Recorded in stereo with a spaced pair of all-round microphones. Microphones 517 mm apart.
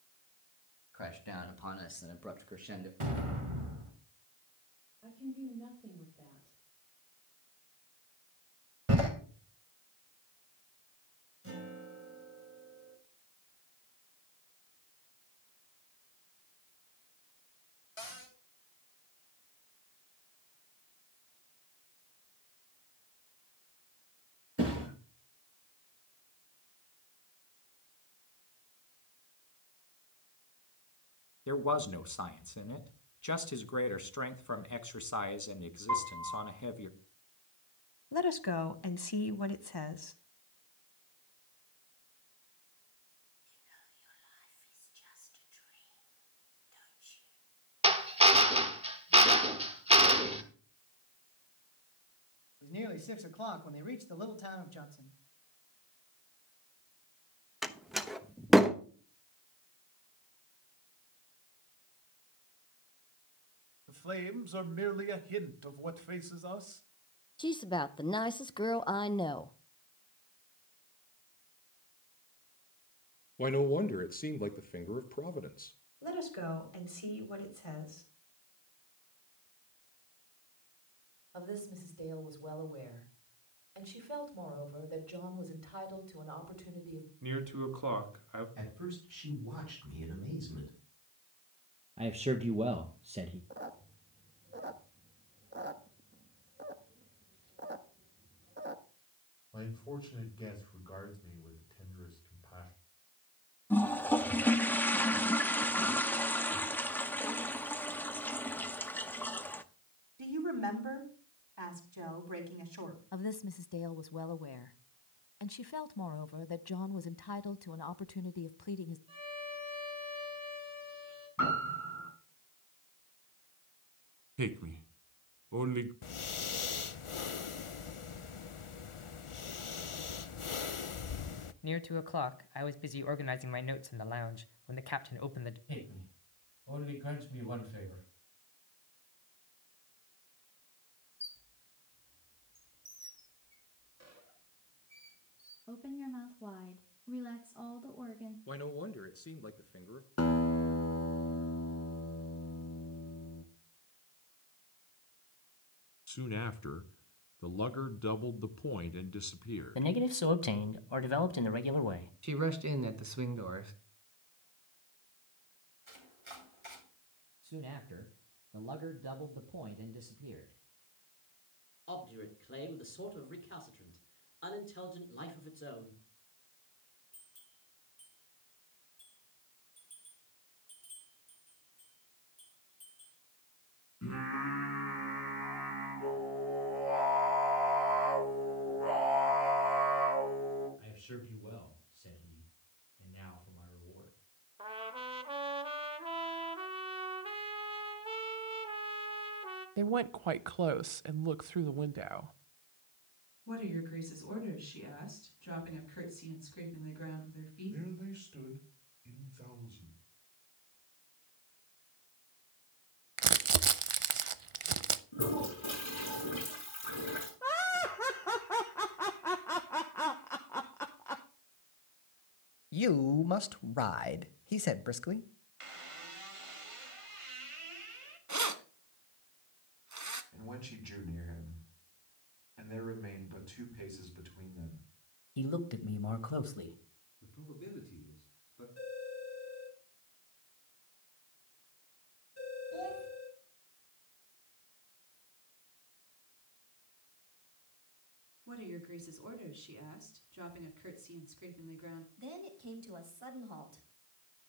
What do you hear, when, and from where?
0.9 s a man speaking: 60° left (ahead or behind), 2.5 m; by 2.9 s 30° right (ahead or behind), 1.9 m
3.0 s an explosion: 80° right, 3 m
5.0 s a woman speaking: 5° right (ahead or behind), 5.5 m
8.9 s a door slam: 80° right, 2.5 m
11.4 s a guitar: 25° right (ahead or behind), 5.5 m
18.0 s a cupboard door: 70° left (ahead or behind), 3 m
24.6 s a thud: 25° right (ahead or behind), 7.5 m
31.5 s a man speaking: 35° left (ahead or behind), 1.1 m
35.9 s a piano: 35° right (ahead or behind), 4.5 m
38.1 s a woman speaking: 50° left (ahead or behind), 0.9 m
43.5 s whispering: 85° left, 3 m
47.8 s a drill: 10° right (ahead or behind), 1.0 m
52.6 s a man speaking: 65° left (ahead or behind), 1.9 m
57.6 s a door slam: centre (ahead or behind), 0.9 m
63.9 s a man speaking: 70° right (ahead or behind), 1.4 m
67.4 s a woman speaking: 10° left (ahead or behind), 0.6 m
73.4 s a man speaking: 15° left (ahead or behind), 1.0 m
76.0 s a woman speaking: 85° left, 3 m
81.3 s a woman speaking: 80° right, 3.5 m
87.2 s a man speaking: 35° right (ahead or behind), 1.6 m
88.5 s a man speaking: 40° right (ahead or behind), 6.5 m
92.0 s a man speaking: 10° right (ahead or behind), 0.9 m
93.5 s a squeak: 20° right (ahead or behind), 0.8 m
99.5 s a man speaking: 10° left (ahead or behind), 5 m
103.7 s a toilet flushing: 5° left (ahead or behind), 0.6 m
110.2 s a woman speaking: 50° right (ahead or behind), 3.5 m
113.1 s a woman speaking: 50° left (ahead or behind), 0.6 m
119.1 s a violin: 10° right (ahead or behind), 4.5 m
121.4 s a piano: 35° left (ahead or behind), 8 m
124.4 s a man speaking: 35° right (ahead or behind), 0.8 m
126.0 s breathing: 70° left (ahead or behind), 0.6 m
131.6 s a man speaking: 50° left (ahead or behind), 0.7 m
135.7 s a man speaking: 50° left (ahead or behind), 6.5 m
141.2 s a squeak: 30° right (ahead or behind), 1.7 m
145.7 s a woman speaking: 5° right (ahead or behind), 1.5 m
148.5 s a man speaking: 25° left (ahead or behind), 1.0 m
150.2 s a guitar: 30° left (ahead or behind), 1.1 m
156.1 s a man speaking: 35° left (ahead or behind), 0.8 m
159.8 s a man speaking: 55° left (ahead or behind), 1.0 m
162.2 s a man speaking: 35° right (ahead or behind), 1.2 m
165.9 s chopping: 65° right (ahead or behind), 3.5 m
167.4 s a man speaking: 50° right (ahead or behind), 1.1 m
171.9 s a man speaking: 20° left (ahead or behind), 3 m
177.1 s a bell: 15° left (ahead or behind), 9 m
184.0 s singing: 30° left (ahead or behind), 6 m
190.8 s a man speaking: 30° left (ahead or behind), 5.5 m
194.6 s a trumpet: 10° right (ahead or behind), 1.1 m
199.8 s a woman speaking: 70° right (ahead or behind), 0.6 m
203.5 s a woman speaking: 30° left (ahead or behind), 7 m
207.7 s a man speaking: 20° right (ahead or behind), 5 m
213.2 s crumpling: 75° right (ahead or behind), 0.6 m
215.1 s a toilet flushing: 65° left (ahead or behind), 5.5 m
217.4 s laughter: 5° left (ahead or behind), 0.8 m
222.7 s a man speaking: 70° left (ahead or behind), 0.6 m
225.6 s a squeak: 75° right (ahead or behind), 1.7 m
228.3 s keys jangling: 35° right (ahead or behind), 0.9 m
230.3 s a man speaking: 50° right (ahead or behind), 5 m
235.4 s a man speaking: 75° left (ahead or behind), 1.3 m
237.2 s a man speaking: 35° left (ahead or behind), 2.5 m
238.8 s a phone ringing: 30° left (ahead or behind), 5 m
242.7 s a child speaking: 75° left (ahead or behind), 5 m
248.5 s a woman speaking: 35° right (ahead or behind), 3 m
252.2 s a woman speaking: 70° right (ahead or behind), 3 m